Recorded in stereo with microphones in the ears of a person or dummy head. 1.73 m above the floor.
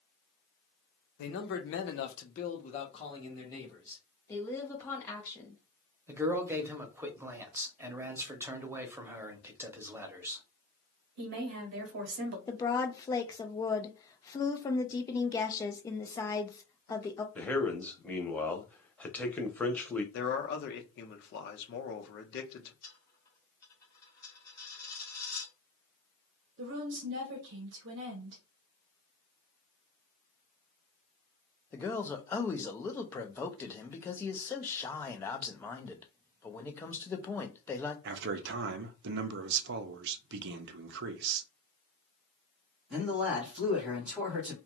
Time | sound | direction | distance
1.2 | a man speaking | 60° left (ahead or behind) | 0.7 m
4.3 | a woman speaking | 15° left (ahead or behind) | 1.2 m
6.1 | a man speaking | 10° right (ahead or behind) | 0.6 m
11.2 | a woman speaking | 55° right (ahead or behind) | 0.7 m
12.5 | a woman speaking | 20° left (ahead or behind) | 0.6 m
17.4 | a man speaking | 10° left (ahead or behind) | 0.5 m
20.1 | a man speaking | 60° left (ahead or behind) | 0.7 m
22.8 | a dropped coin | 20° left (ahead or behind) | 1.7 m
26.6 | a woman speaking | 60° right (ahead or behind) | 0.8 m
31.7 | a man speaking | 15° left (ahead or behind) | 0.5 m
38.0 | a man speaking | 60° right (ahead or behind) | 0.5 m
42.9 | a man speaking | 5° right (ahead or behind) | 1.5 m